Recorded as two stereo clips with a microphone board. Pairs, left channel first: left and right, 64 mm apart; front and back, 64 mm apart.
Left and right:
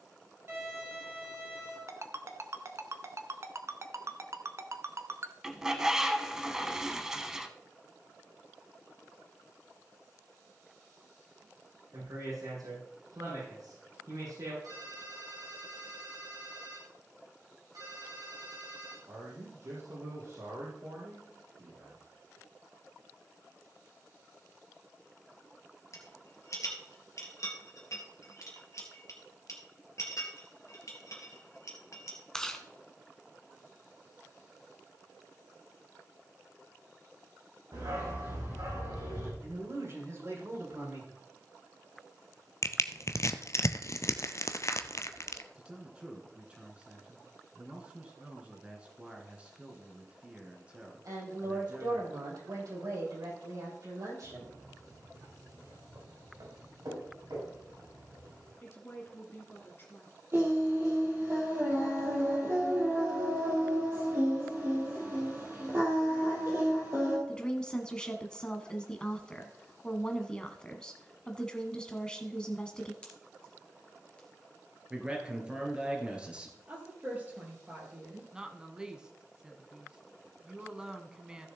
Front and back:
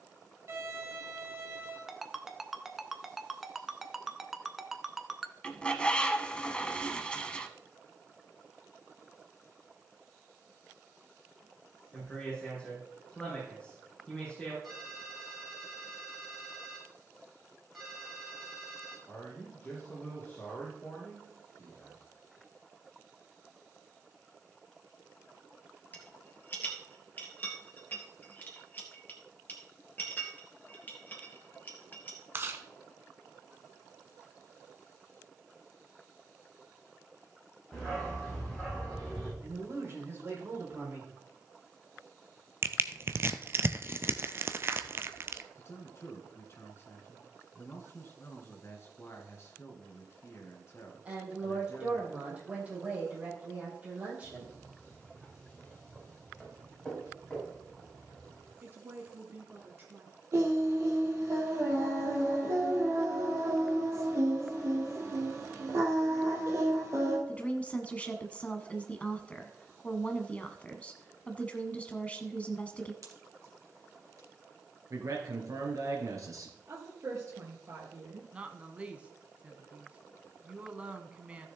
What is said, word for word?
And Piraeus answered, Telemachus, you may stay up. Are you just a little sorry for me? Yeah. An illusion has laid hold upon me. To tell the truth, returned Sancho, the most who knows of that squire has filled me with fear and terror. And Lord Dorimont went away directly after luncheon. Its weight will be but a trifle. The dream censorship itself is the author, or one of the authors, of the dream distortion whose investigation. Regret confirmed diagnosis. Of the first twenty-five years. Not in the least, said the beast. You alone command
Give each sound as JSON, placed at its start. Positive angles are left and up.
{"t": 0.5, "sound": "a violin", "azimuth_deg": -135, "distance_m": 3.0}
{"t": 1.9, "sound": "a ringtone", "azimuth_deg": -95, "distance_m": 0.8}
{"t": 5.4, "sound": "a bird", "azimuth_deg": -30, "distance_m": 0.9}
{"t": 11.9, "sound": "a man speaking", "azimuth_deg": -75, "distance_m": 6.5}
{"t": 14.6, "sound": "a ringtone", "azimuth_deg": -90, "distance_m": 5.5}
{"t": 19.1, "sound": "a man speaking", "azimuth_deg": -70, "distance_m": 4.0}
{"t": 25.9, "sound": "a rattle", "azimuth_deg": 60, "distance_m": 2.0}
{"t": 32.3, "sound": "chewing", "azimuth_deg": 165, "distance_m": 1.0}
{"t": 37.7, "sound": "a dog barking", "azimuth_deg": -95, "distance_m": 5.0}
{"t": 39.4, "sound": "a man speaking", "azimuth_deg": -130, "distance_m": 6.0}
{"t": 42.6, "sound": "crushing", "azimuth_deg": 130, "distance_m": 0.6}
{"t": 45.5, "sound": "a man speaking", "azimuth_deg": -25, "distance_m": 2.5}
{"t": 51.0, "sound": "a woman speaking", "azimuth_deg": -110, "distance_m": 6.0}
{"t": 54.2, "sound": "footsteps", "azimuth_deg": -65, "distance_m": 4.0}
{"t": 58.6, "sound": "a woman speaking", "azimuth_deg": 135, "distance_m": 2.5}
{"t": 60.3, "sound": "singing", "azimuth_deg": -135, "distance_m": 3.0}
{"t": 67.3, "sound": "a woman speaking", "azimuth_deg": 35, "distance_m": 1.0}
{"t": 73.0, "sound": "a pop", "azimuth_deg": 160, "distance_m": 3.0}
{"t": 74.9, "sound": "a man speaking", "azimuth_deg": -160, "distance_m": 3.0}
{"t": 76.7, "sound": "a woman speaking", "azimuth_deg": -145, "distance_m": 4.0}
{"t": 78.3, "sound": "a woman speaking", "azimuth_deg": -150, "distance_m": 1.2}